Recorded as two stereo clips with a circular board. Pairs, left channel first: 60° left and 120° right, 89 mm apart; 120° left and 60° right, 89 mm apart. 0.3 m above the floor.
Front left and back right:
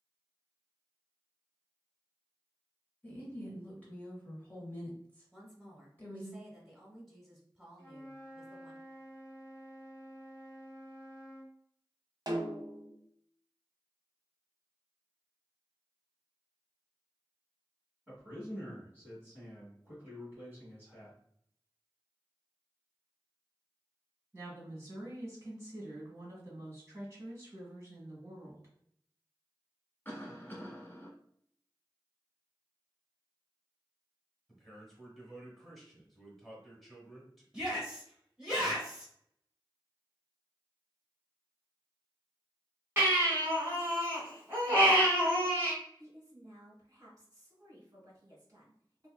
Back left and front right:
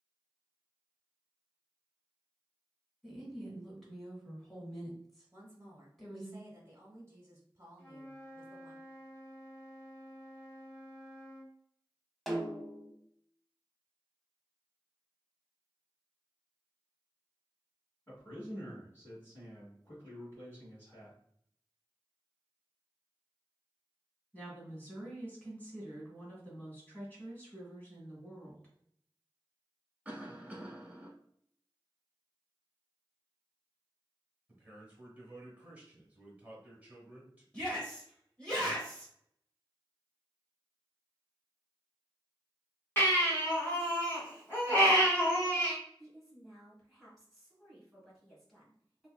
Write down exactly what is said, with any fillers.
The Indian looked me over whole minutes. Once more, there was we say that the only Jesus Paul knew was the one. "A prisoner," said Sam, quickly replacing his hat. Now the Missouri is considered one of the most treacherous rivers in the world. The parents were devoted Christians who had taught their children to... Yes! Yes! He is now perhaps sorry for what he has done, and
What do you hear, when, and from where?
3.0 s a woman speaking: 40° left, 1.5 m
5.3 s a woman speaking: 30° right, 1.0 m
7.8 s a flute: straight behind, 2.0 m
12.3 s a snare drum: 150° right, 0.6 m
18.1 s a man speaking: 175° left, 2.0 m
24.3 s a woman speaking: 170° right, 1.8 m
30.1 s a cough: 10° left, 1.0 m
34.5 s a man speaking: 30° right, 1.1 m
37.5 s a shout: straight behind, 1.1 m
43.0 s a baby crying: straight behind, 1.8 m
46.0 s a woman speaking: 155° right, 1.9 m